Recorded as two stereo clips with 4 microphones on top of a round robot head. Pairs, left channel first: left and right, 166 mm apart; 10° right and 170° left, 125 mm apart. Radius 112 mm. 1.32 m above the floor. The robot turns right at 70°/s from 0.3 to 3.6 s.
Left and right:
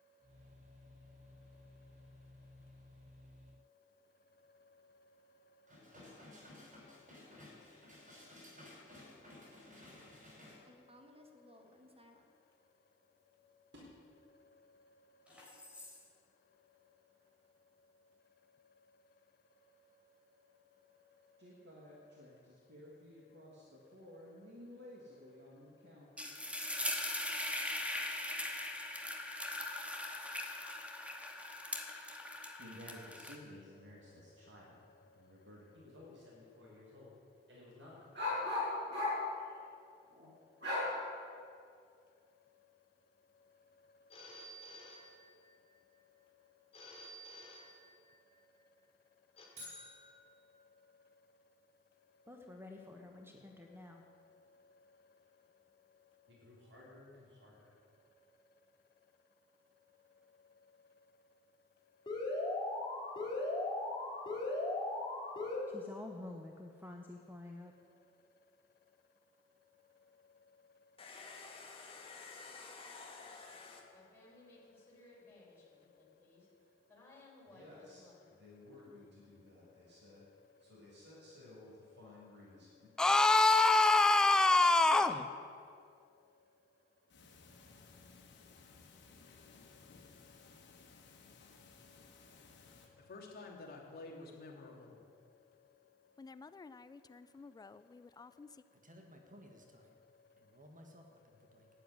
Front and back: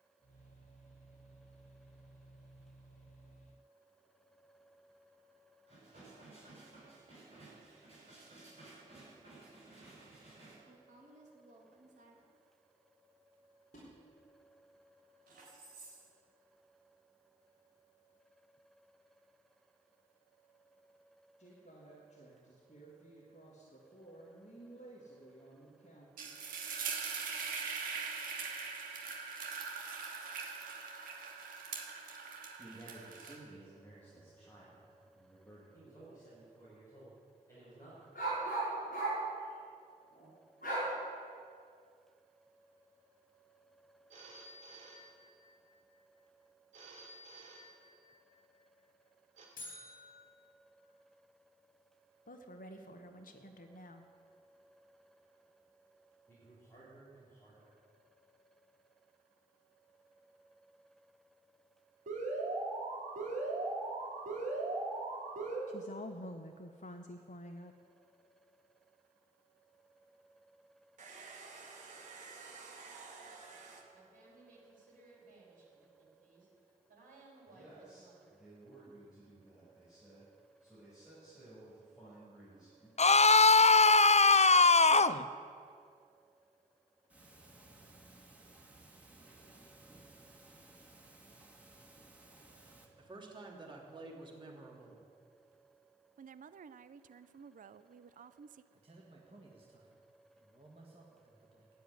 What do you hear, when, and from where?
5.7 s dishes clattering: 130° right, 5.5 m
10.7 s a woman speaking: 145° right, 1.5 m
13.7 s a splash: 65° right, 4.5 m
15.3 s keys jangling: 175° right, 4 m
21.4 s a woman speaking: 60° right, 1.7 m
26.2 s frying: 170° right, 1.2 m
32.6 s a man speaking: 90° right, 2 m
35.7 s a man speaking: 85° right, 6 m
38.1 s a dog barking: 55° right, 6.5 m
44.1 s a phone ringing: 145° left, 2.5 m
49.6 s a buzzer: 30° right, 4 m
52.3 s a woman speaking: 10° right, 1.1 m
56.3 s a man speaking: 85° right, 4 m
62.1 s an alarm: 155° left, 3.5 m
65.7 s a woman speaking: 10° right, 0.6 m
71.0 s a hair dryer: 150° left, 1.9 m
73.9 s a woman speaking: 170° left, 5.5 m
77.5 s a man speaking: 105° right, 5.5 m
83.0 s a scream: 5° left, 0.5 m
87.1 s ticking: 90° left, 2 m
93.0 s a man speaking: 120° left, 2.5 m
96.2 s a woman speaking: 160° left, 0.6 m
98.7 s a man speaking: 135° right, 1.3 m